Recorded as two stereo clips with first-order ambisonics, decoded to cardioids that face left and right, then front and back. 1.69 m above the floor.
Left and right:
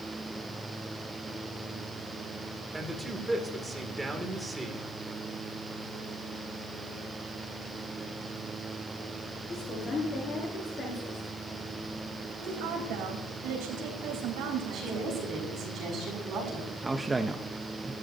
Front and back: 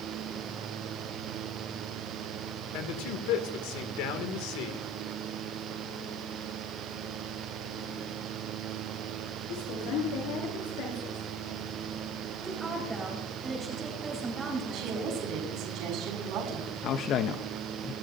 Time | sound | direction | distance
2.7 | a man speaking | 10° right | 2 m
9.5 | a woman speaking | 15° left | 8.5 m
12.4 | a woman speaking | 100° right | 3 m
14.7 | a woman speaking | 145° right | 5 m
16.8 | a man speaking | 20° right | 0.7 m